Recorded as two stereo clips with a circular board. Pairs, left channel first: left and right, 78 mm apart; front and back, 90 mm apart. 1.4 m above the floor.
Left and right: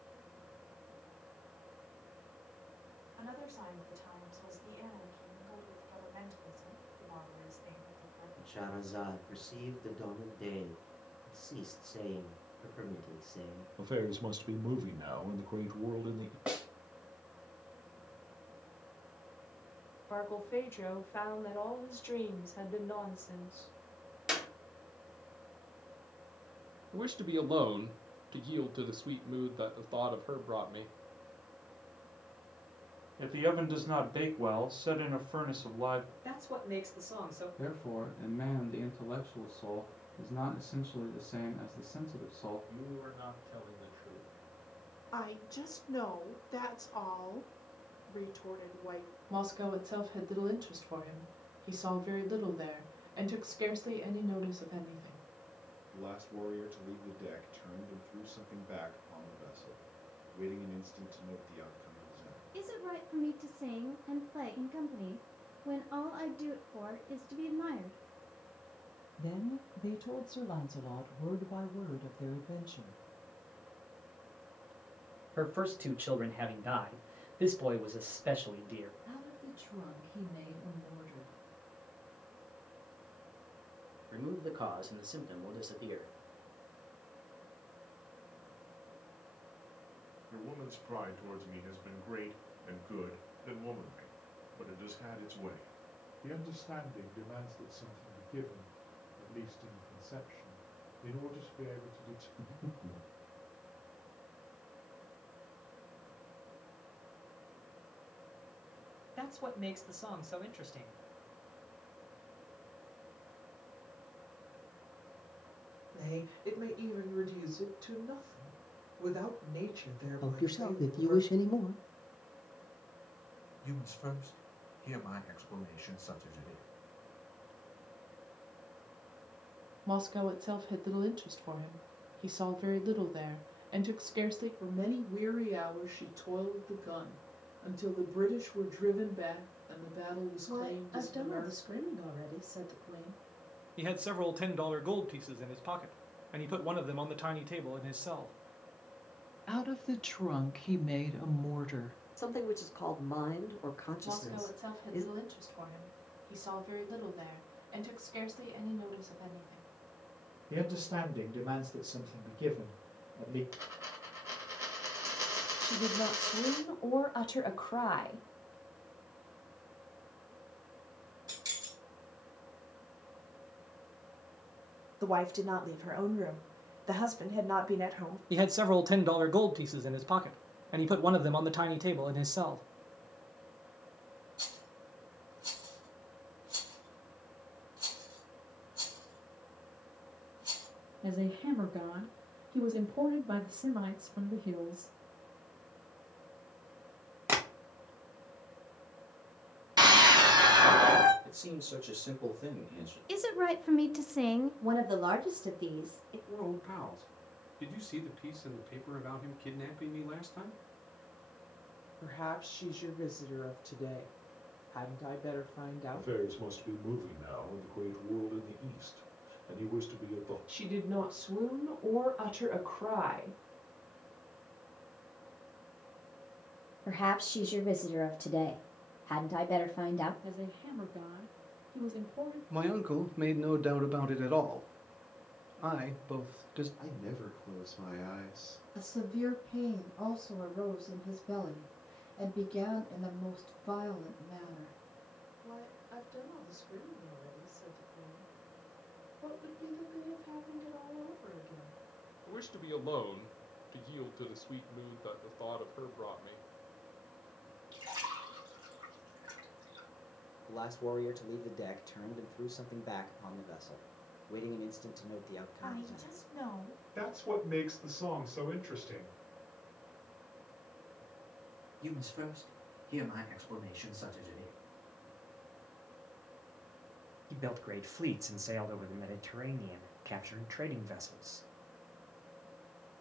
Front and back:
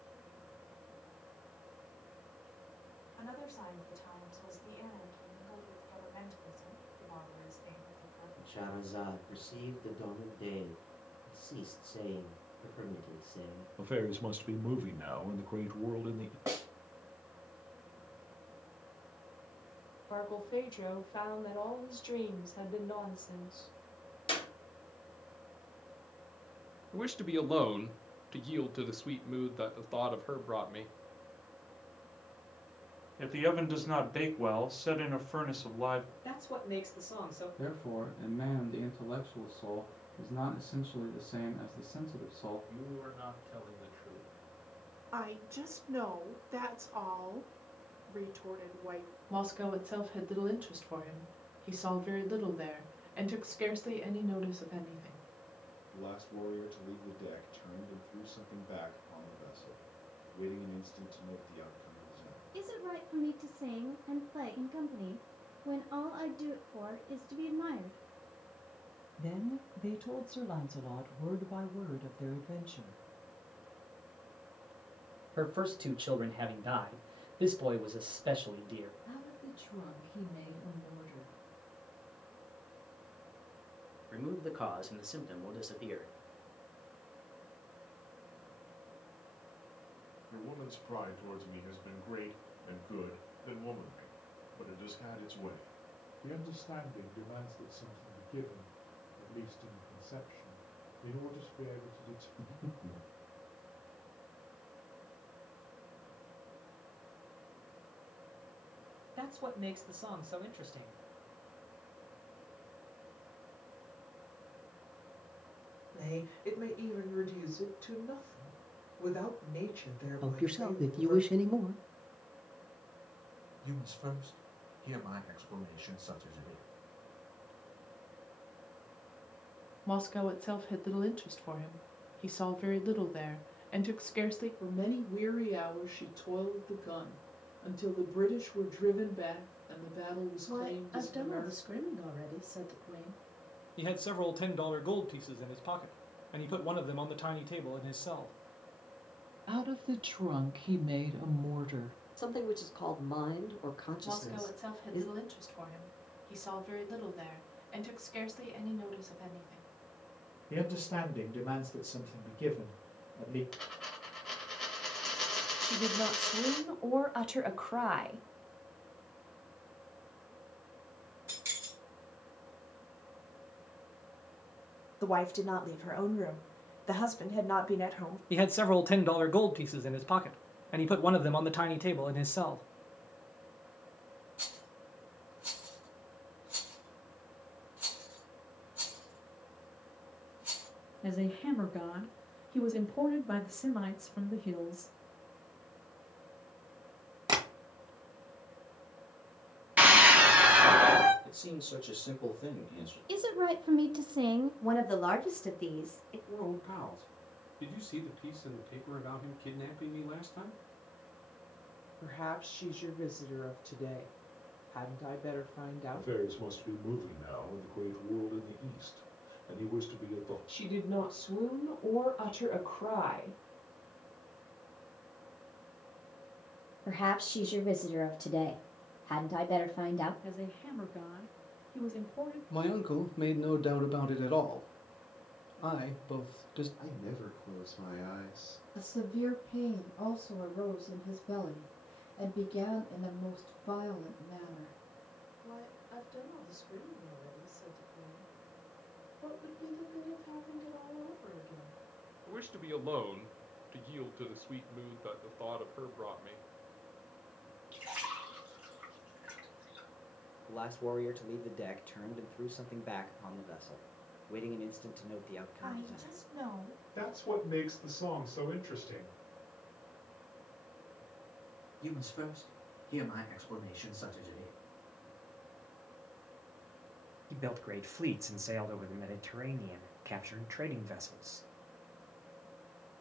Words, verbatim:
Another sign of the times was the anarchy mingled with fundamentalism, the borrowers in particular. Shahrazad perceived the dawn of day and ceased saying, affirmatively saying, affairs must be moving now in the quaint world in the... Barkilphedro found that all his dreams had been nonsense. I wish to be alone, to yield to the sweet mood that the thought of her brought me. If the oven does not bake well, set in a furnace of live... That's what makes the song so... Therefore, in man, the intellectual soul is not essentially the same as the sensitive soul. You are not telling the truth. I just know, that's all, retorted White. Moscow itself had little interest for him. He saw very little there, and took scarcely any notice of anything. The last warrior to leave the deck turned and threw something back upon the vessel, waiting an instant to note the outcome of his end. Is it right for me to sing and play in company, when all I do it for is to be admired? Then they told Sir Lancelot word by word of their adventure. Her first two children having died, this boy was especially dear. Out of the trunk he made a mortar. Remove the cause and the symptom will disappear. Your woman's pride towards me has been great and good and womanly, but it has had its way. The understanding demands that something be given, at least in conception, in order to be able to determine. That's what makes the song so interesting. Nay, it may even reduce it to nothing. Without nature thereby... Help yourself if you wish any more. You must first hear my explanation, such as it is. Moscow itself had little interest for him. He saw very little there, and took scarcely... For many weary hours she toiled with the gun, until the British were driven back, and the battle was claimed as... I've done all the screaming already, said the Queen. He had several ten-dollar gold pieces in his pocket, and he put one of them on the tiny table in his cell. Out of the trunk he made a mortar. Something which is called mind or consciousness. Moscow itself had little interest for him. He saw very little there, and took scarcely any notice of anything. The understanding demands that something be given, at least. She did not scream or utter a cry. The wife did not leave her own room. The husband had not been at home. He had several ten-dollar gold pieces in his pocket, and he put one of them on the tiny table in his cell. As a hammer god, he was imported by the Semites from the hills. It seems such a simple thing, answered. Is it right for me to sing one of the largest of these? We're old pals. Did you see the piece in the paper about him kidnapping me last time? Perhaps she's your visitor of today. Hadn't I better find out? Affairs must be moving now in the great world in the east, and he was to be at the... She did not swoon or utter a cry. Perhaps she's your visitor of today. Hadn't I better find out? As a hammer god, he was imported... My uncle made no doubt about it at all. I both does... I never close my eyes. A severe pain also arose in his belly, and began in a most violent manner. Why, I've done all the screaming already, said the Queen. What would be the good of having it all over again? I wish to be alone, to yield to the sweet mood that the thought of her brought me. The last warrior to leave the deck turned and threw something back upon the vessel, waiting an instant to note the outcome. I just know. That's what makes the song so interesting. You must first hear my explanation, such as it is. He built great fleets and sailed over the Mediterranean, capturing trading vessels.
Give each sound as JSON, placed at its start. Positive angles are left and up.
{"t": 3.2, "sound": "a woman speaking", "azimuth_deg": -50, "distance_m": 3.5}
{"t": 8.4, "sound": "a man speaking", "azimuth_deg": 10, "distance_m": 1.1}
{"t": 13.8, "sound": "a man speaking", "azimuth_deg": -110, "distance_m": 0.6}
{"t": 16.5, "sound": "a snare drum", "azimuth_deg": -155, "distance_m": 1.3}
{"t": 20.1, "sound": "a woman speaking", "azimuth_deg": 30, "distance_m": 1.0}
{"t": 24.3, "sound": "a clap", "azimuth_deg": -5, "distance_m": 1.0}
{"t": 26.9, "sound": "a man speaking", "azimuth_deg": -95, "distance_m": 0.5}
{"t": 33.2, "sound": "a man speaking", "azimuth_deg": -90, "distance_m": 1.0}
{"t": 36.2, "sound": "a man speaking", "azimuth_deg": -40, "distance_m": 2.5}
{"t": 37.6, "sound": "a man speaking", "azimuth_deg": 30, "distance_m": 1.2}
{"t": 42.7, "sound": "a man speaking", "azimuth_deg": -110, "distance_m": 2.5}
{"t": 45.1, "sound": "a woman speaking", "azimuth_deg": 120, "distance_m": 0.7}
{"t": 49.3, "sound": "a woman speaking", "azimuth_deg": -110, "distance_m": 1.2}
{"t": 55.9, "sound": "a man speaking", "azimuth_deg": -20, "distance_m": 1.3}
{"t": 62.5, "sound": "a woman speaking", "azimuth_deg": -145, "distance_m": 0.6}
{"t": 69.2, "sound": "a woman speaking", "azimuth_deg": 75, "distance_m": 0.8}
{"t": 75.4, "sound": "a man speaking", "azimuth_deg": -155, "distance_m": 0.9}
{"t": 79.0, "sound": "a woman speaking", "azimuth_deg": -30, "distance_m": 1.3}
{"t": 84.1, "sound": "a man speaking", "azimuth_deg": -100, "distance_m": 0.9}
{"t": 90.3, "sound": "a man speaking", "azimuth_deg": -30, "distance_m": 1.5}
{"t": 96.2, "sound": "a man speaking", "azimuth_deg": 0, "distance_m": 1.0}
{"t": 102.4, "sound": "breathing", "azimuth_deg": -60, "distance_m": 1.6}
{"t": 109.2, "sound": "a man speaking", "azimuth_deg": -170, "distance_m": 0.9}
{"t": 115.9, "sound": "a woman speaking", "azimuth_deg": -65, "distance_m": 2.5}
{"t": 120.2, "sound": "a man speaking", "azimuth_deg": 100, "distance_m": 0.5}
{"t": 123.6, "sound": "a man speaking", "azimuth_deg": 140, "distance_m": 1.0}
{"t": 129.9, "sound": "a woman speaking", "azimuth_deg": -75, "distance_m": 0.7}
{"t": 134.6, "sound": "a woman speaking", "azimuth_deg": -45, "distance_m": 2.5}
{"t": 140.5, "sound": "a woman speaking", "azimuth_deg": -110, "distance_m": 1.8}
{"t": 143.8, "sound": "a man speaking", "azimuth_deg": -20, "distance_m": 0.7}
{"t": 149.5, "sound": "a woman speaking", "azimuth_deg": 175, "distance_m": 0.6}
{"t": 152.2, "sound": "a man speaking", "azimuth_deg": 35, "distance_m": 0.7}
{"t": 154.0, "sound": "a woman speaking", "azimuth_deg": -85, "distance_m": 2.5}
{"t": 160.5, "sound": "a man speaking", "azimuth_deg": -65, "distance_m": 1.3}
{"t": 163.5, "sound": "a dropped coin", "azimuth_deg": -80, "distance_m": 1.3}
{"t": 165.6, "sound": "a woman speaking", "azimuth_deg": 95, "distance_m": 0.8}
{"t": 171.3, "sound": "keys jangling", "azimuth_deg": -120, "distance_m": 1.2}
{"t": 175.0, "sound": "a woman speaking", "azimuth_deg": -60, "distance_m": 1.0}
{"t": 178.3, "sound": "a man speaking", "azimuth_deg": -65, "distance_m": 0.5}
{"t": 184.4, "sound": "a rattle", "azimuth_deg": -110, "distance_m": 2.5}
{"t": 191.0, "sound": "a woman speaking", "azimuth_deg": -85, "distance_m": 0.7}
{"t": 197.3, "sound": "tapping", "azimuth_deg": -145, "distance_m": 1.1}
{"t": 199.8, "sound": "a scream", "azimuth_deg": -110, "distance_m": 0.9}
{"t": 201.2, "sound": "a man speaking", "azimuth_deg": -30, "distance_m": 1.7}
{"t": 203.1, "sound": "a woman speaking", "azimuth_deg": -175, "distance_m": 0.5}
{"t": 204.6, "sound": "a woman speaking", "azimuth_deg": -80, "distance_m": 0.9}
{"t": 206.3, "sound": "a man speaking", "azimuth_deg": 5, "distance_m": 1.0}
{"t": 212.0, "sound": "a woman speaking", "azimuth_deg": 40, "distance_m": 0.6}
{"t": 215.9, "sound": "a man speaking", "azimuth_deg": -40, "distance_m": 2.5}
{"t": 220.5, "sound": "a woman speaking", "azimuth_deg": -15, "distance_m": 1.2}
{"t": 226.9, "sound": "a woman speaking", "azimuth_deg": 35, "distance_m": 0.5}
{"t": 230.2, "sound": "a woman speaking", "azimuth_deg": -75, "distance_m": 0.8}
{"t": 232.5, "sound": "a man speaking", "azimuth_deg": -20, "distance_m": 0.7}
{"t": 236.8, "sound": "a man speaking", "azimuth_deg": 5, "distance_m": 1.1}
{"t": 238.8, "sound": "a woman speaking", "azimuth_deg": 15, "distance_m": 1.8}
{"t": 245.4, "sound": "a woman speaking", "azimuth_deg": -45, "distance_m": 3.0}
{"t": 252.3, "sound": "a man speaking", "azimuth_deg": 110, "distance_m": 0.6}
{"t": 257.7, "sound": "a splash", "azimuth_deg": -105, "distance_m": 1.7}
{"t": 260.5, "sound": "a man speaking", "azimuth_deg": 70, "distance_m": 0.7}
{"t": 265.6, "sound": "a woman speaking", "azimuth_deg": 140, "distance_m": 1.1}
{"t": 266.9, "sound": "a man speaking", "azimuth_deg": -15, "distance_m": 2.5}
{"t": 271.8, "sound": "a man speaking", "azimuth_deg": -50, "distance_m": 2.5}
{"t": 277.3, "sound": "a man speaking", "azimuth_deg": -130, "distance_m": 0.7}